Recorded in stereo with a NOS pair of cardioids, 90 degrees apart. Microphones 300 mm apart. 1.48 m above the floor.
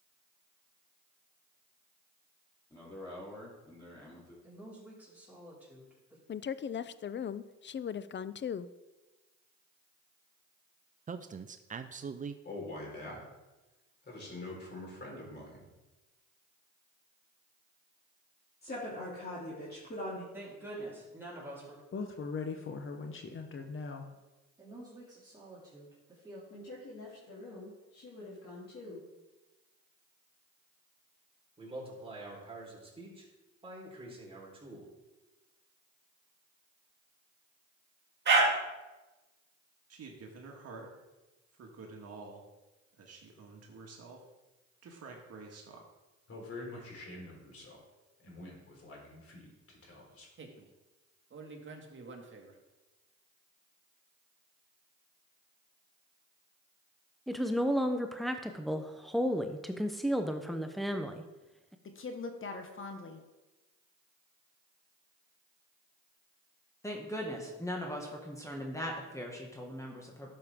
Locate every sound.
2.7 s a man speaking: 15° left, 3.5 m
4.4 s a woman speaking: 5° right, 5 m
6.3 s a woman speaking: 40° left, 0.5 m
11.1 s a man speaking: 25° right, 0.5 m
12.4 s a man speaking: 35° left, 4.5 m
18.6 s a woman speaking: 30° left, 3 m
20.3 s a woman speaking: 5° right, 4.5 m
21.9 s a woman speaking: 40° left, 0.9 m
24.6 s a woman speaking: 15° right, 3 m
26.5 s a woman speaking: 55° left, 3 m
31.6 s a man speaking: 20° right, 4 m
38.2 s a dog barking: 35° right, 4.5 m
39.9 s a man speaking: 55° right, 1.7 m
46.3 s a man speaking: 50° left, 4 m
50.4 s a man speaking: 40° right, 2 m
57.3 s a woman speaking: straight ahead, 0.7 m
61.9 s a woman speaking: 45° left, 1.3 m
66.8 s a woman speaking: 10° left, 1.8 m